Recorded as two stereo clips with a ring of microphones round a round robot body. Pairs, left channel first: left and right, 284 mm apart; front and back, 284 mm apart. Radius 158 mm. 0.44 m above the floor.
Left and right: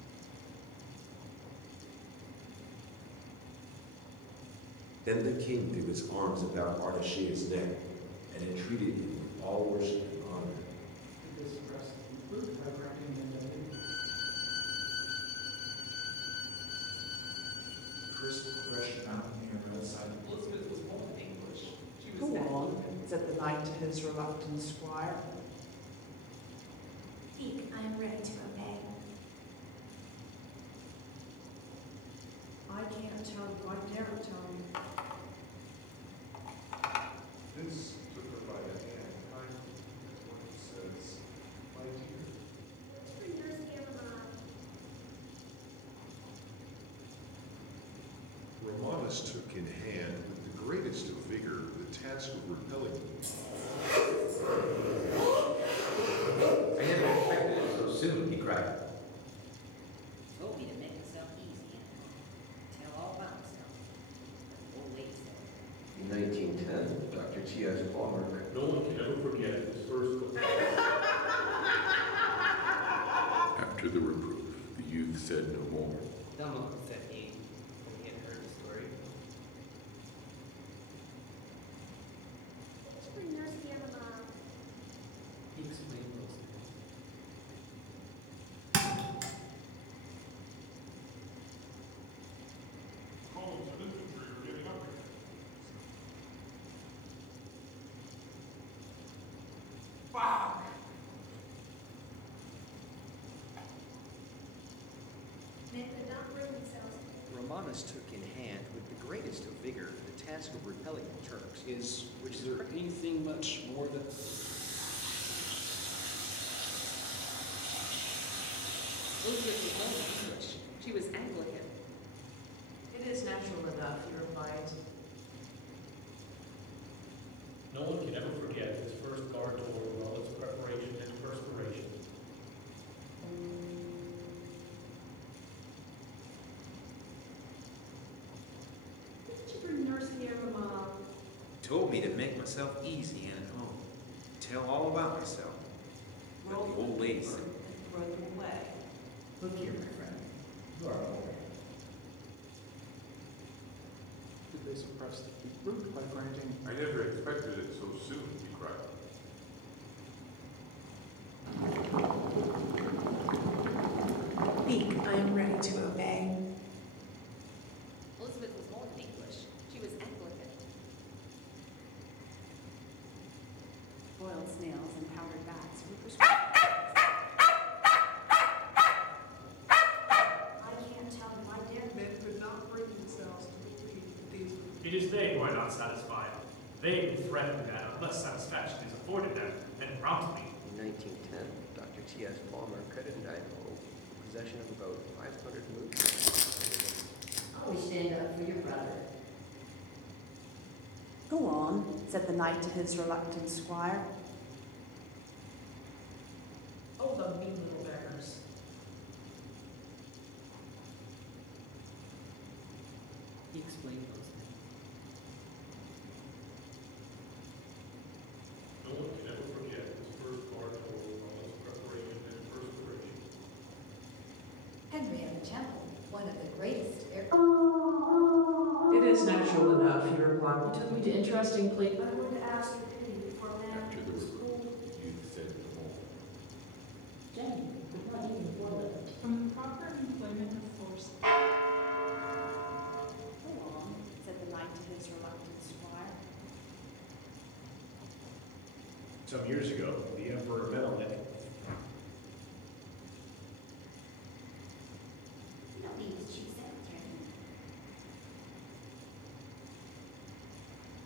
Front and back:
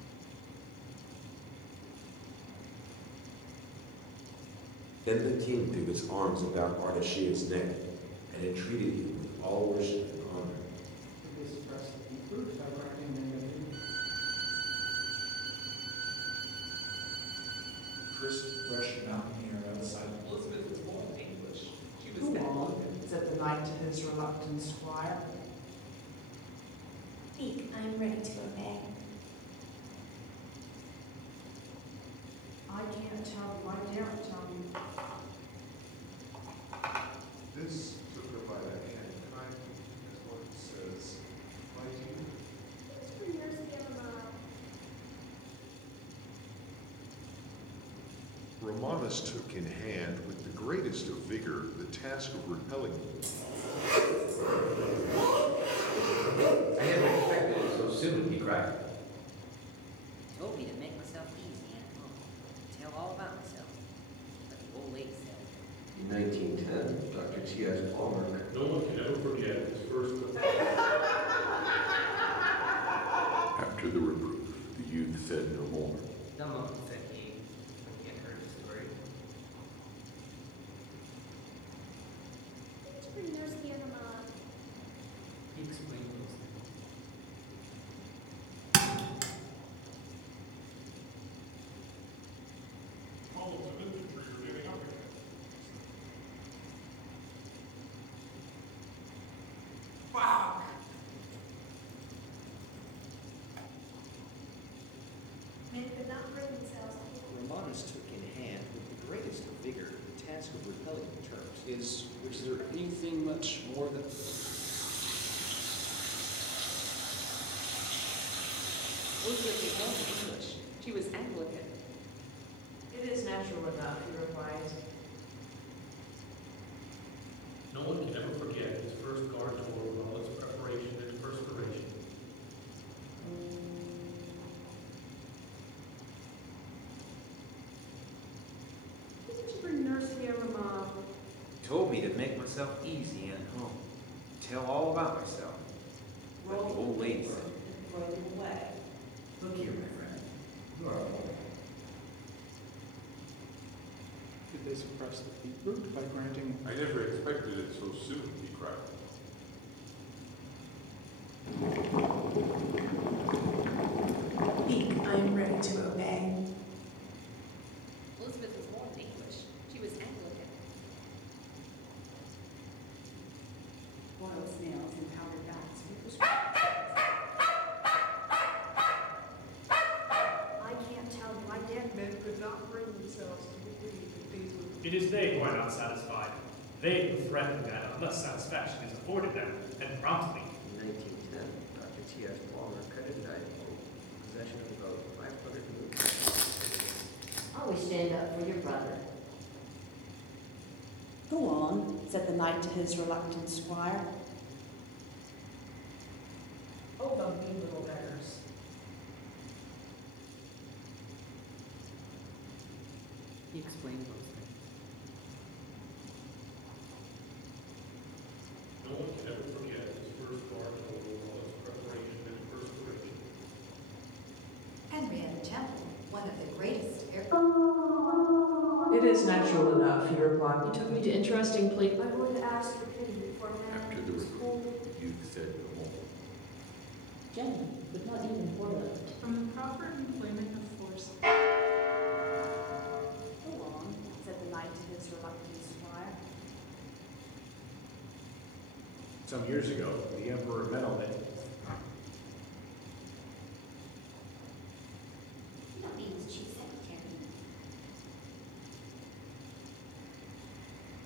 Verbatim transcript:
Then the king threw his arms about Ardashir's neck and entreated him with all worship and honor. This press concludes by recommending Chris, fresh mountain here on the side of Elizabeth was born in English. She was Go on, said the knight to his reluctant squire. Speak, I am ready to obey. I can't tell you, I daren't tell you. This took her by the hand kindly, as one says, my dear. It's for yours, dear Romana. Romanus took in hand with the greatest of vigor the task of repelling me. I hadn't expected it so soon, he cried. Told me to make myself easy at home, tell all about myself. But the old lady said. In nineteen ten, Doctor T S Clark. No one can ever forget his first book. After the reproof, the youth said no more. Dumb, said he, when he had heard the story. It's for yours, dear Mama. He explained this. Columns of infantry are giving up again. Fuck! Men could not bring themselves to Romanus took in hand with the greatest of vigor the task of repelling the Turks. Is, is there anything much more that... Elizabeth was only English. She was Anglican. It is natural enough, he replied. No one can ever forget his first guard tour with all its preparation and perspiration. Didn't you bring nurse here, Mama? Told me to make myself easy and at home. Tell all about myself. But the old lady said. Throw them away. Look here, my friend. You are a boy. Did they suppress the beetroot by granting? I never expected it so soon, he cried. Speak, I am ready to obey. Elizabeth was born in English. She was Anglican. Boiled snails and powdered bats were prescribed. Men could not bring themselves to believe that these were... It is they who are not satisfied. They who threaten that unless satisfaction is afforded them, and promptly. In nineteen ten, Doctor T S Palmer credited Idaho possession of about five hundred moves. Always stand up for your brother. Go on, said the knight to his reluctant squire. Oh, the mean little beggars. He explained those things. No one can ever forget his first guard tour with all its preparation and perspiration. Henrietta Temple, one of the greatest air... It is natural enough, he replied. You took me to interesting places. I'm going to ask for pity before man. After the school, you said no more. Jenny could not even forelift. From the proper employment of force. Said the knight to his reluctant squire. Some years ago, the Emperor Metternich. You know he was chief secretary.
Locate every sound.
5.1 s a man speaking: 55° right, 1.1 m; by 10.6 s 170° right, 2.5 m
11.2 s a man speaking: 125° right, 2.5 m
13.7 s a violin: 130° left, 0.6 m
18.0 s a man speaking: 120° right, 2 m
20.2 s a woman speaking: 165° left, 3.5 m
22.2 s a woman speaking: straight ahead, 1.4 m
27.4 s a woman speaking: 65° right, 2 m
32.7 s a woman speaking: 30° left, 1.8 m
34.7 s a running tap: 100° left, 0.8 m
37.4 s a man speaking: 170° left, 2.5 m
42.9 s a woman speaking: 75° right, 1.1 m
48.6 s a man speaking: 85° right, 1.1 m
53.2 s a zipper: 145° right, 3 m
56.8 s a man speaking: 130° left, 1.1 m
60.3 s a man speaking: 95° right, 0.8 m
66.0 s a man speaking: straight behind, 3.5 m
68.5 s a man speaking: 170° left, 1.5 m
70.3 s laughter: 75° left, 1.4 m
73.6 s a man speaking: 80° left, 0.9 m
76.4 s a man speaking: 30° left, 1.5 m
82.8 s a woman speaking: 140° right, 0.9 m
85.5 s a man speaking: 125° right, 3.5 m
88.7 s a thud: 140° right, 0.9 m
93.2 s a man speaking: 125° right, 3.5 m
100.1 s a shout: 175° right, 0.9 m
105.7 s a woman speaking: 155° left, 3 m
107.3 s a man speaking: 5° right, 0.8 m
111.6 s a man speaking: 130° left, 0.8 m
114.1 s a running tap: 125° right, 3 m
119.2 s a woman speaking: 90° left, 0.8 m
122.9 s a woman speaking: 85° left, 1.8 m
127.7 s a man speaking: 30° right, 2 m
133.2 s a guitar: straight ahead, 1.2 m
139.3 s a woman speaking: 110° right, 1.2 m
141.6 s a man speaking: 100° left, 0.9 m
146.4 s a woman speaking: 110° left, 1.7 m
149.4 s a man speaking: 170° right, 2.5 m
154.5 s a man speaking: 150° right, 0.8 m
156.7 s a man speaking: 145° right, 1.1 m
161.5 s boiling: 60° right, 0.5 m
164.7 s a woman speaking: 40° left, 1.2 m
168.2 s a woman speaking: straight behind, 1.0 m
174.2 s a woman speaking: straight ahead, 1.1 m
176.2 s a dog barking: 75° left, 0.6 m
180.6 s a woman speaking: 95° right, 2 m
181.9 s a woman speaking: 90° left, 1.6 m
184.8 s a man speaking: 55° right, 2.5 m
190.7 s a man speaking: 5° right, 1.1 m
195.9 s crumpling: 75° left, 0.7 m
197.5 s a woman speaking: 125° right, 1.6 m
201.3 s a woman speaking: 25° right, 0.9 m
207.0 s a woman speaking: 70° left, 2 m
213.5 s a man speaking: 105° right, 0.8 m
218.8 s a man speaking: 130° right, 3.5 m
224.9 s a woman speaking: 165° right, 1.9 m
227.3 s an alarm: 45° right, 3.5 m
228.9 s a woman speaking: 70° right, 1.1 m
230.6 s a woman speaking: 85° right, 1.5 m
232.0 s a woman speaking: 75° right, 2 m
233.7 s a man speaking: 150° right, 1.0 m
237.3 s a woman speaking: 130° right, 1.1 m
239.2 s a woman speaking: 155° right, 1.7 m
241.2 s a bell: 125° right, 3 m
243.4 s a woman speaking: 65° left, 1.1 m
249.3 s a man speaking: 75° right, 1.3 m
251.6 s a whoosh: 25° left, 0.7 m
255.8 s a woman speaking: 150° right, 3 m